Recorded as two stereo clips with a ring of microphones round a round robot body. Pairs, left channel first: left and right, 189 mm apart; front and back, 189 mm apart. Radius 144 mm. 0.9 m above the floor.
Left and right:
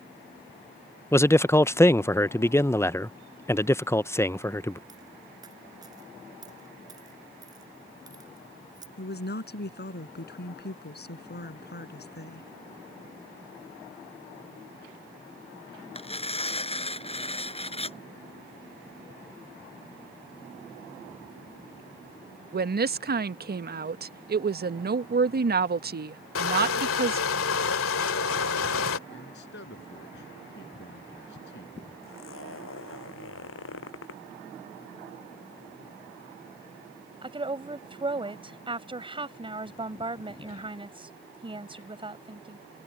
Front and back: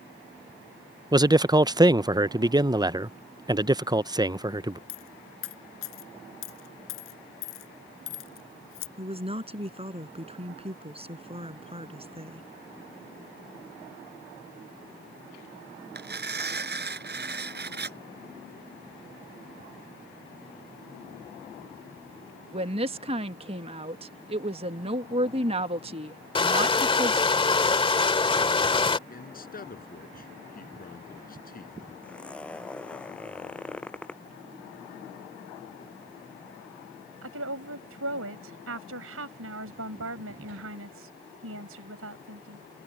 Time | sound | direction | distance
1.1 | a man speaking | 145° left | ?
4.9 | a dropped coin | 15° right | ?
9.0 | a woman speaking | 120° left | ?
15.9 | tearing paper | 150° left | ?
22.5 | a woman speaking | 120° right | ?
26.4 | crushing | 65° left | ?
29.1 | a man speaking | 40° left | ?
32.0 | a zipper | 85° left | ?
37.2 | a woman speaking | 150° right | ?